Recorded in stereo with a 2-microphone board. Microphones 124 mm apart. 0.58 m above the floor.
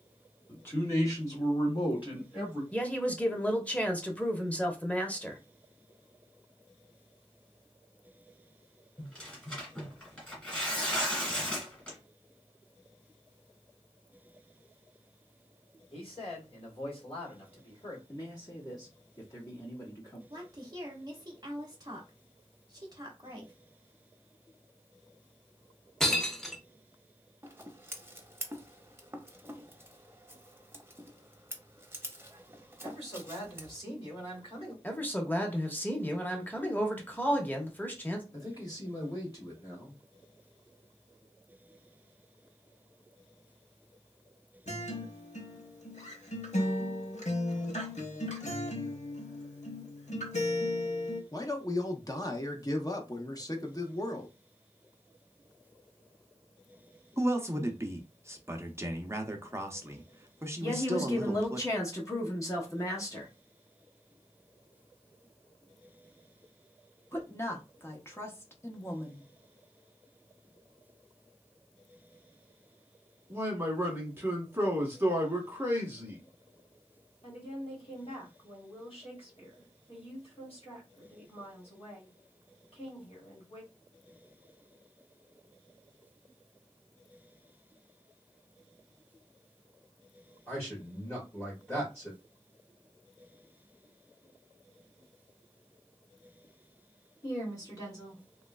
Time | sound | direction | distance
0.5 | a man speaking | 15° left (ahead or behind) | 1.6 m
2.7 | a woman speaking | 10° left (ahead or behind) | 0.7 m
9.0 | tearing paper | 10° left (ahead or behind) | 2 m
15.9 | a man speaking | 50° left (ahead or behind) | 1.7 m
18.1 | a man speaking | 30° left (ahead or behind) | 1.3 m
20.3 | a woman speaking | 30° right (ahead or behind) | 1.1 m
26.0 | breaking glass | 5° left (ahead or behind) | 0.5 m
27.4 | scissors | 20° right (ahead or behind) | 0.6 m
32.8 | a man speaking | 40° left (ahead or behind) | 2.5 m
34.8 | a man speaking | 15° left (ahead or behind) | 0.8 m
38.3 | a man speaking | 30° left (ahead or behind) | 1.6 m
44.7 | a guitar | 70° left (ahead or behind) | 0.7 m
51.3 | a man speaking | 30° left (ahead or behind) | 0.6 m
57.2 | a man speaking | 20° right (ahead or behind) | 0.6 m
60.6 | a woman speaking | 25° left (ahead or behind) | 1.0 m
67.1 | a woman speaking | 20° left (ahead or behind) | 0.8 m
73.3 | a man speaking | 20° right (ahead or behind) | 1.3 m
77.2 | a woman speaking | 50° left (ahead or behind) | 1.8 m
90.5 | a man speaking | 15° left (ahead or behind) | 1.8 m
97.2 | a woman speaking | 30° left (ahead or behind) | 1.8 m